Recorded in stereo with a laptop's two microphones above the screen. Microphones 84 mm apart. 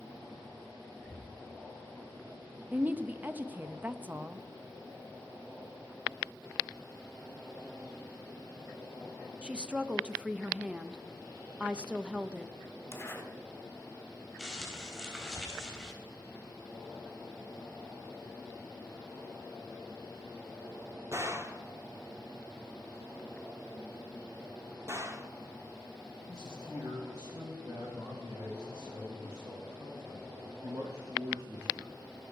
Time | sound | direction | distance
1.0 | breathing | 5° left (ahead or behind) | 2.5 m
2.7 | a woman speaking | 20° right (ahead or behind) | 0.6 m
9.4 | a woman speaking | 10° right (ahead or behind) | 0.7 m
12.9 | a zipper | 25° left (ahead or behind) | 1.8 m
14.4 | crumpling | 5° right (ahead or behind) | 3.5 m
21.1 | a gunshot | 35° right (ahead or behind) | 1.2 m
26.3 | a man speaking | 40° right (ahead or behind) | 3.5 m
30.6 | a man speaking | 50° right (ahead or behind) | 1.2 m